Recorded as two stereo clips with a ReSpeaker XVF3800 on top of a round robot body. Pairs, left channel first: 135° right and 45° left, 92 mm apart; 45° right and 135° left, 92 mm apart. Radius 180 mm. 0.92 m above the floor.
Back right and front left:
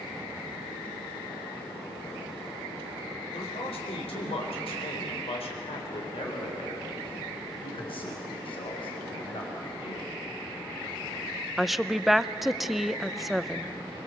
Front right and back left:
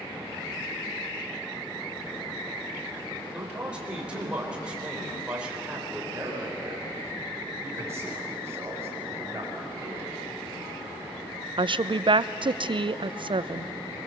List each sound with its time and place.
3.3 s a man speaking: 145° right, 5 m
6.1 s a man speaking: 160° right, 6.5 m
11.6 s a woman speaking: 135° left, 0.9 m